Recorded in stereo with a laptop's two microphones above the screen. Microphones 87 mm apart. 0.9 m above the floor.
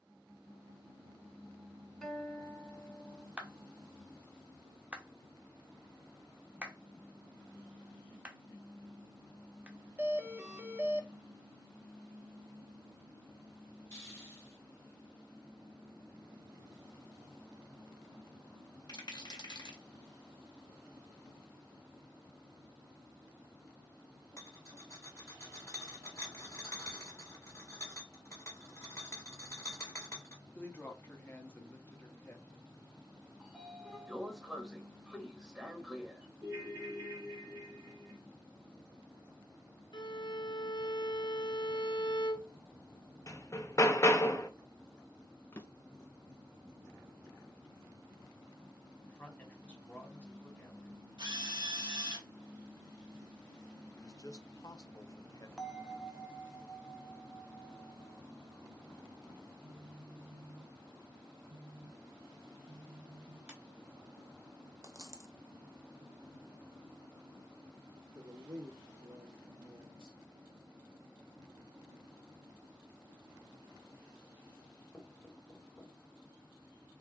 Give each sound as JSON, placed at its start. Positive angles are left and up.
{"t": 2.0, "sound": "a guitar", "side_deg": 5, "distance_m": 1.9}
{"t": 3.4, "sound": "a clap", "side_deg": -15, "distance_m": 1.1}
{"t": 10.0, "sound": "a doorbell", "side_deg": -25, "distance_m": 1.0}
{"t": 13.9, "sound": "a hiss", "side_deg": 30, "distance_m": 2.5}
{"t": 18.9, "sound": "a rattle", "side_deg": 50, "distance_m": 2.0}
{"t": 24.4, "sound": "a rattle", "side_deg": 30, "distance_m": 2.0}
{"t": 30.6, "sound": "a woman speaking", "side_deg": 25, "distance_m": 1.6}
{"t": 33.4, "sound": "a sliding door", "side_deg": -5, "distance_m": 1.4}
{"t": 36.4, "sound": "a ringtone", "side_deg": -40, "distance_m": 1.4}
{"t": 39.9, "sound": "a violin", "side_deg": 65, "distance_m": 0.6}
{"t": 43.3, "sound": "hammering", "side_deg": 35, "distance_m": 0.9}
{"t": 45.5, "sound": "a drawer", "side_deg": 25, "distance_m": 1.1}
{"t": 49.1, "sound": "a man speaking", "side_deg": 15, "distance_m": 2.5}
{"t": 51.2, "sound": "a drill", "side_deg": -55, "distance_m": 1.1}
{"t": 54.0, "sound": "a man speaking", "side_deg": 45, "distance_m": 0.6}
{"t": 55.6, "sound": "a bell", "side_deg": -5, "distance_m": 1.0}
{"t": 59.4, "sound": "a phone buzzing", "side_deg": -75, "distance_m": 0.7}
{"t": 63.5, "sound": "a ringtone", "side_deg": -25, "distance_m": 1.9}
{"t": 64.8, "sound": "a dropped coin", "side_deg": -40, "distance_m": 0.8}
{"t": 68.1, "sound": "a man speaking", "side_deg": -55, "distance_m": 1.6}
{"t": 74.9, "sound": "knocking", "side_deg": 20, "distance_m": 2.5}